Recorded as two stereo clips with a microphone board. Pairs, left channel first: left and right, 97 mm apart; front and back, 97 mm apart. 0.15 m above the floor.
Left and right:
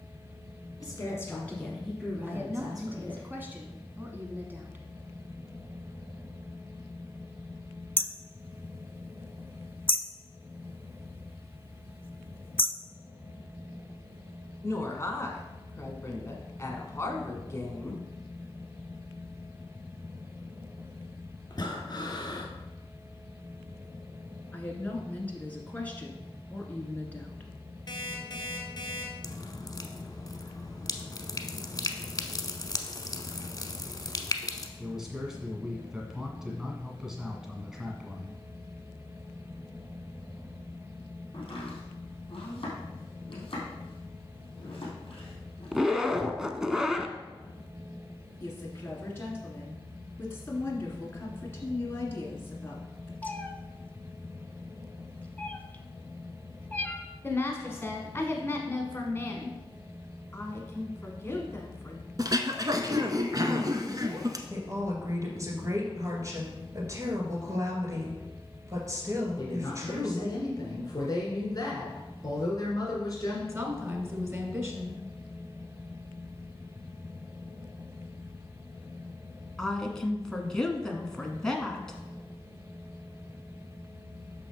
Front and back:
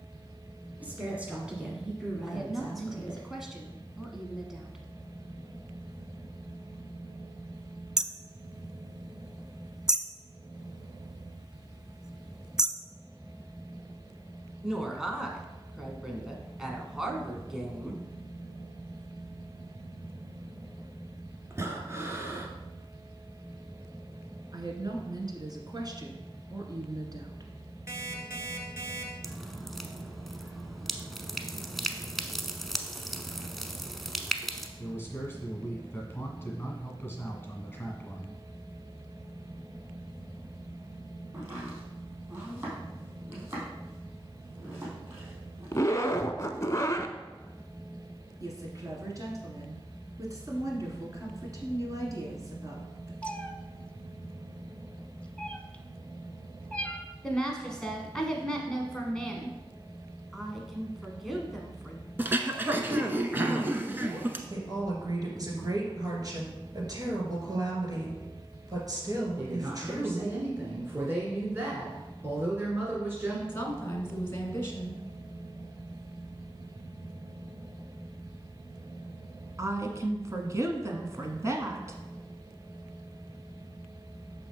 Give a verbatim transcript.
The spirit stopped again, and he grew red. I had not meant to ask a question, or even a doubt. Nor I, cried Brenda, at a Harvard game. I had not meant it as a question, or even a doubt. It was scarcely a week that Planck did not help us out on the trap line. He is a clever gentleman with some wonderful, comforting new ideas about the... The master said, I have met no firm man. I can forgive them for They all agreed it was a great hardship, a terrible calamity, but still, they did not true. say anything, for they knew that, although their mother was young, sometimes there was ambition. I can forgive them for that.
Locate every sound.
0.8 s a woman speaking: 115° left, 1.9 m; by 3.3 s 85° right, 2.5 m
2.3 s a woman speaking: 105° right, 1.1 m
8.0 s hammering: 110° left, 0.5 m
14.6 s a woman speaking: 100° left, 1.3 m
21.5 s breathing: 125° left, 1.2 m
24.5 s a woman speaking: 160° left, 1.5 m
27.9 s an alarm clock: 125° left, 1.6 m
29.2 s dripping: 90° left, 0.8 m
34.8 s a man speaking: 15° right, 1.7 m
41.3 s chopping: 115° left, 3.5 m
45.7 s a zipper: 10° right, 0.6 m
48.4 s a woman speaking: 145° left, 1.8 m
53.2 s a cat meowing: 50° left, 0.7 m
57.2 s a woman speaking: 75° left, 1.1 m
60.3 s a woman speaking: 90° left, 1.1 m
62.2 s throat clearing: 120° right, 0.8 m
64.5 s a woman speaking: 140° right, 2 m
69.4 s a woman speaking: 125° left, 1.8 m
73.5 s a woman speaking: 45° right, 1.7 m
79.6 s a woman speaking: 170° left, 1.2 m